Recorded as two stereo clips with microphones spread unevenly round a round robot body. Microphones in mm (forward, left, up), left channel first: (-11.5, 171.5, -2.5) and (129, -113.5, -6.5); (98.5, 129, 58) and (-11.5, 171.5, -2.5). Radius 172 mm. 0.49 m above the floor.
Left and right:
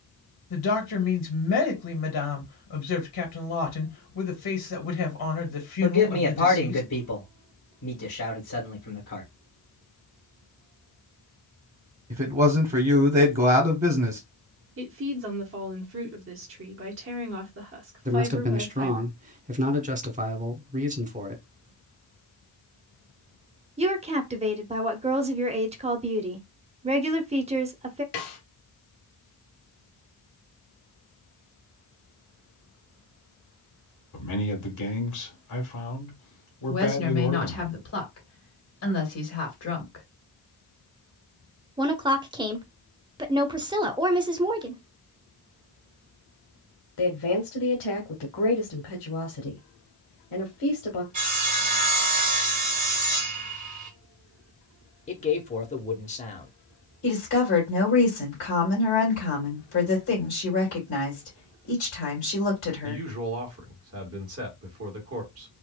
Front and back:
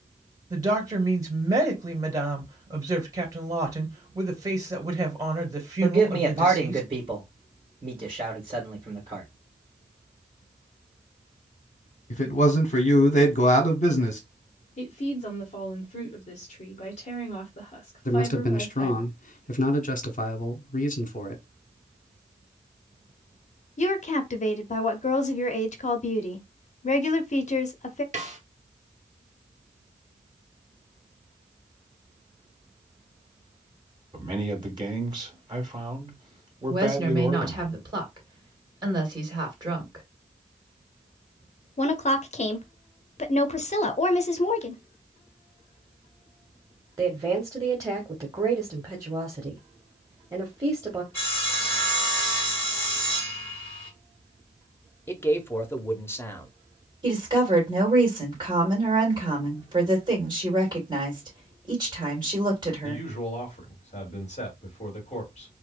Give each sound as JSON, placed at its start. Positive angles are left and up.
{"t": 0.5, "sound": "a woman speaking", "azimuth_deg": 120, "distance_m": 2.5}
{"t": 5.8, "sound": "a man speaking", "azimuth_deg": 150, "distance_m": 2.0}
{"t": 12.1, "sound": "a man speaking", "azimuth_deg": -5, "distance_m": 0.9}
{"t": 14.8, "sound": "a woman speaking", "azimuth_deg": -65, "distance_m": 1.0}
{"t": 18.1, "sound": "a man speaking", "azimuth_deg": -5, "distance_m": 1.0}
{"t": 23.8, "sound": "a woman speaking", "azimuth_deg": -15, "distance_m": 0.7}
{"t": 28.1, "sound": "a snare drum", "azimuth_deg": 135, "distance_m": 2.0}
{"t": 34.1, "sound": "a man speaking", "azimuth_deg": 150, "distance_m": 1.8}
{"t": 36.7, "sound": "a woman speaking", "azimuth_deg": 160, "distance_m": 2.0}
{"t": 41.8, "sound": "a woman speaking", "azimuth_deg": -5, "distance_m": 0.7}
{"t": 47.0, "sound": "a woman speaking", "azimuth_deg": 120, "distance_m": 1.3}
{"t": 51.1, "sound": "sawing", "azimuth_deg": -120, "distance_m": 1.5}
{"t": 55.1, "sound": "a man speaking", "azimuth_deg": 100, "distance_m": 0.8}
{"t": 57.0, "sound": "a woman speaking", "azimuth_deg": 155, "distance_m": 2.5}
{"t": 62.8, "sound": "a man speaking", "azimuth_deg": -75, "distance_m": 1.7}